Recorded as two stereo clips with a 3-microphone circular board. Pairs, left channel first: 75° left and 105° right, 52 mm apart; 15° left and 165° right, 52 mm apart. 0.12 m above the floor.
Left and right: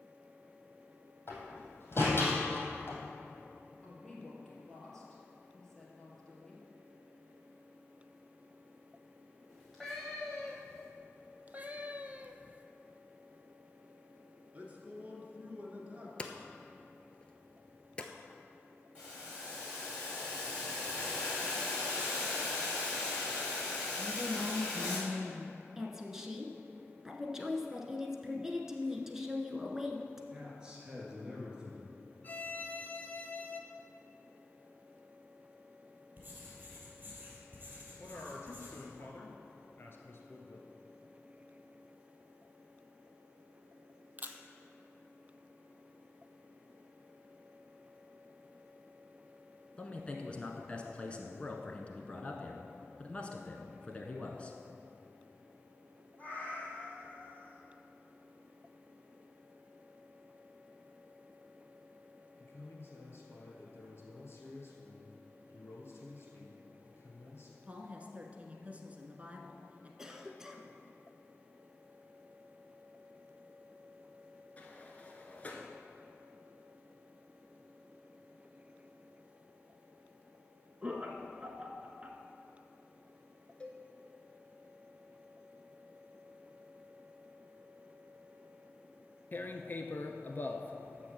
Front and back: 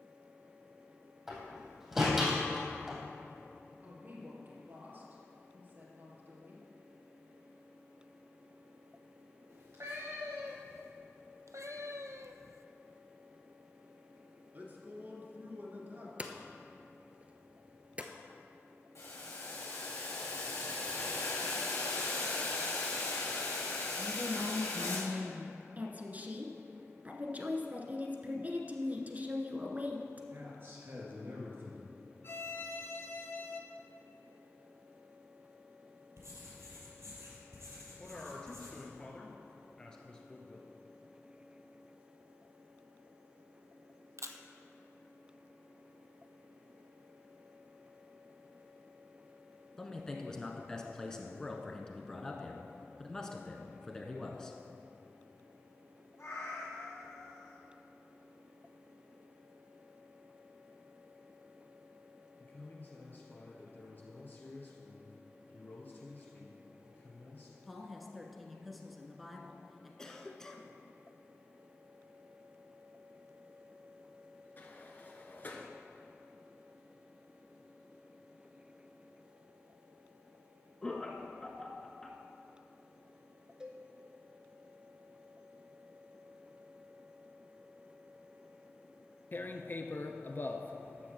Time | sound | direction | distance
1.3 | a door slam | 115° left | 3 m
3.8 | a woman speaking | 155° left | 3 m
9.5 | a cat meowing | 165° left | 2.5 m
11.5 | a cat meowing | 165° right | 0.6 m
14.5 | a man speaking | 145° right | 1.9 m
16.2 | hammering | 140° left | 0.8 m
18.9 | boiling | 5° left | 3.5 m
24.0 | a woman speaking | straight behind | 1.2 m
30.3 | a man speaking | 175° right | 2.5 m
32.2 | a violin | 30° left | 1.1 m
36.2 | writing | 160° right | 3.5 m
38.0 | a man speaking | 85° left | 1.6 m
44.2 | a camera shutter | 160° right | 0.7 m
49.8 | a man speaking | 70° left | 1.2 m
56.2 | a cat meowing | 20° left | 2 m
62.4 | a man speaking | 60° left | 2.5 m
67.7 | a woman speaking | 75° right | 1.2 m
70.0 | a cough | 45° right | 1.1 m
74.6 | a sliding door | 35° left | 1.3 m
80.8 | laughter | 40° right | 1.2 m
83.6 | a cowbell | 130° left | 1.1 m
89.3 | tearing paper | 45° left | 0.8 m